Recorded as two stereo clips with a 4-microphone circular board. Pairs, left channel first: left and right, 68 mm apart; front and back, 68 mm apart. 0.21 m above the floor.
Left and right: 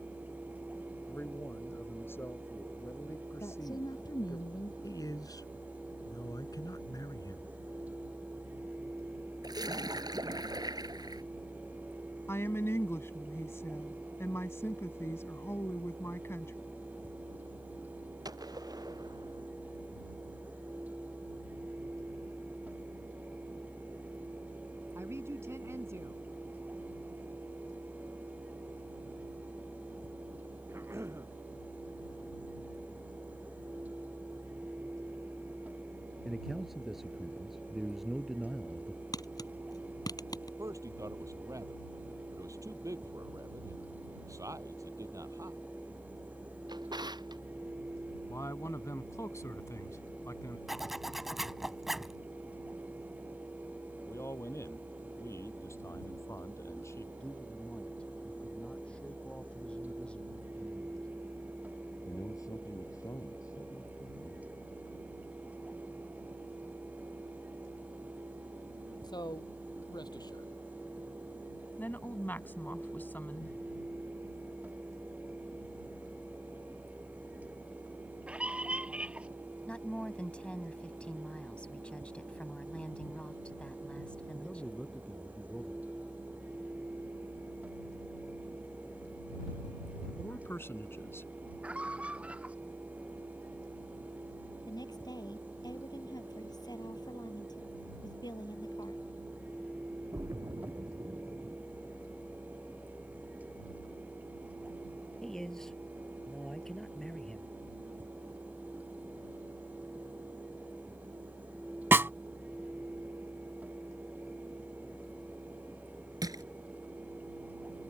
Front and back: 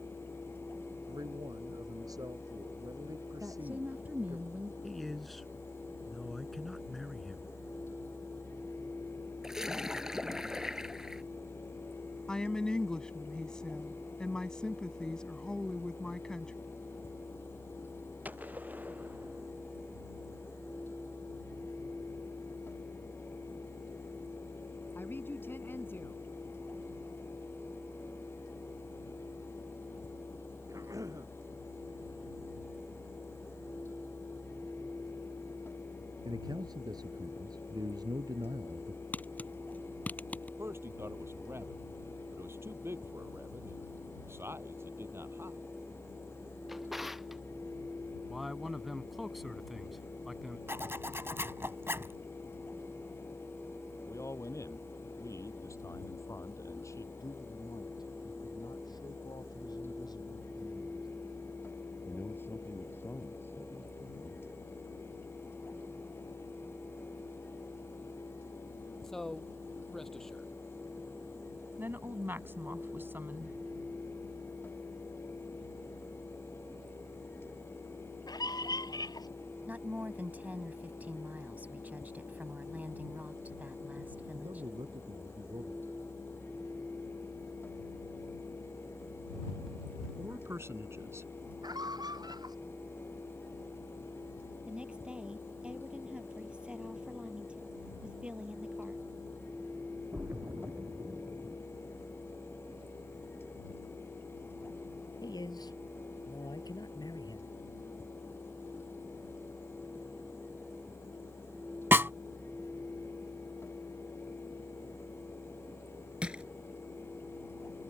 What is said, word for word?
Every one of himself will readily perceive. That same afternoon, he is, though I cannot marry him. I am an Englishman, he said, and my sympathies are wholly with my country. I read you ten and zero. In accounts of this occurrence, there is no denial of the... First he thought it was a rabbit, but it was too big for a rabbit, and besides, it did not hop. Why, one of them cloak sort of things, like them... We all went in, we, this time in front, and she. We were the one who could not shake off his invisible pain. You know something of science, said Mister Hill. So, rest assured. Then old Maximoff was summoned. Not more than ten or fifteen miles, we judged it from our landing rock to that last village. Four personages. The next day, Edward and Humphrey set off for Lymington, with Billy in the cart. He is. No, I cannot marry him.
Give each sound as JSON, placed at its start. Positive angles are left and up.
{"t": 1.1, "sound": "a man speaking", "azimuth_deg": 155}
{"t": 3.4, "sound": "a woman speaking", "azimuth_deg": 110}
{"t": 4.8, "sound": "a man speaking", "azimuth_deg": 85}
{"t": 9.4, "sound": "a splash", "azimuth_deg": -100}
{"t": 12.3, "sound": "a woman speaking", "azimuth_deg": 70}
{"t": 18.2, "sound": "a gunshot", "azimuth_deg": -115}
{"t": 24.9, "sound": "a woman speaking", "azimuth_deg": -50}
{"t": 30.7, "sound": "a cough", "azimuth_deg": -140}
{"t": 36.2, "sound": "a man speaking", "azimuth_deg": -175}
{"t": 39.1, "sound": "tapping", "azimuth_deg": 65}
{"t": 40.6, "sound": "a man speaking", "azimuth_deg": -130}
{"t": 46.7, "sound": "a drawer", "azimuth_deg": -95}
{"t": 48.3, "sound": "a man speaking", "azimuth_deg": 90}
{"t": 50.7, "sound": "a zipper", "azimuth_deg": -175}
{"t": 54.0, "sound": "a man speaking", "azimuth_deg": 45}
{"t": 57.2, "sound": "a man speaking", "azimuth_deg": 15}
{"t": 62.0, "sound": "a man speaking", "azimuth_deg": 55}
{"t": 69.0, "sound": "a man speaking", "azimuth_deg": 85}
{"t": 71.8, "sound": "a woman speaking", "azimuth_deg": 140}
{"t": 78.3, "sound": "a scream", "azimuth_deg": -15}
{"t": 79.7, "sound": "a woman speaking", "azimuth_deg": 145}
{"t": 84.3, "sound": "a man speaking", "azimuth_deg": 180}
{"t": 90.2, "sound": "a man speaking", "azimuth_deg": 140}
{"t": 91.6, "sound": "a scream", "azimuth_deg": -160}
{"t": 94.7, "sound": "a woman speaking", "azimuth_deg": 105}
{"t": 100.1, "sound": "a splash", "azimuth_deg": -125}
{"t": 105.2, "sound": "a man speaking", "azimuth_deg": 10}
{"t": 111.9, "sound": "a snare drum", "azimuth_deg": -135}
{"t": 116.2, "sound": "crushing", "azimuth_deg": -105}